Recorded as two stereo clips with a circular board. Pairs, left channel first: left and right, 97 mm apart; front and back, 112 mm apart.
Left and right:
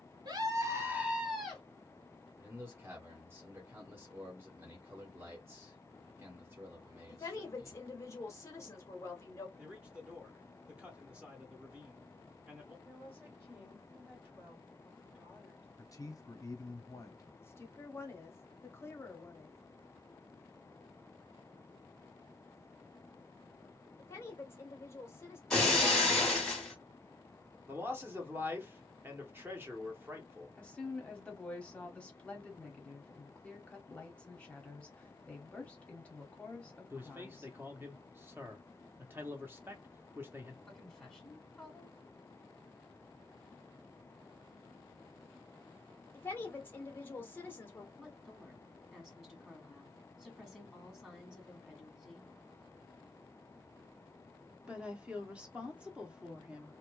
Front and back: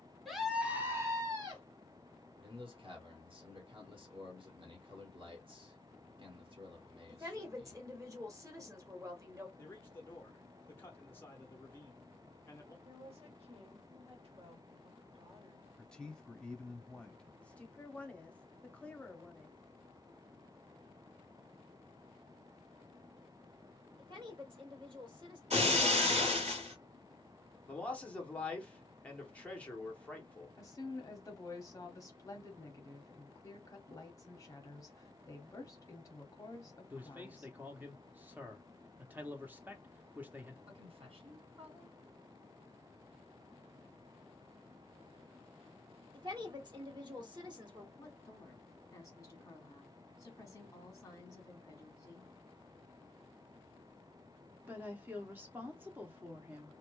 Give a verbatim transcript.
In those caverns, under countless orbs of many-colored lights, began the thrill of a maze. If any of its individual citizens were wealthy, no... They reached the door, the cut in the side of the ravine, and it... There was a king who had twelve daughters. Her teeth were even and white. The stupider one is, the clearer one is. If any of its individual citizens... The losses of life and of treasure were frightful. As soon as the boys saw the splendid negative in clear-cut lights and shadows, they burst into a chorus of To his face they called him Sir, a title of respect which they had... A confession, Father? If any of its individual citizens were... What for? Asked Mister Carlyle, suppressing all signs of incredulity. But I feel responsible for him.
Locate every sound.
0.2 s a scream: 90° right, 1.1 m; by 1.6 s 165° left, 1.0 m
2.4 s a man speaking: 155° right, 1.2 m
7.1 s a woman speaking: 135° left, 1.1 m
9.6 s a man speaking: 30° right, 0.7 m
12.8 s a woman speaking: 170° right, 1.5 m
15.8 s a man speaking: 75° left, 0.8 m
17.4 s a woman speaking: 65° left, 0.7 m
24.0 s a woman speaking: 145° left, 1.4 m
25.5 s breaking glass: 170° left, 1.2 m
27.7 s a man speaking: 60° right, 0.9 m
30.6 s a woman speaking: 20° left, 0.8 m
36.9 s a man speaking: 125° right, 0.7 m
40.7 s a woman speaking: 175° left, 2 m
46.1 s a woman speaking: 150° left, 1.1 m
48.0 s a woman speaking: 10° right, 1.4 m
54.6 s a woman speaking: 145° right, 0.8 m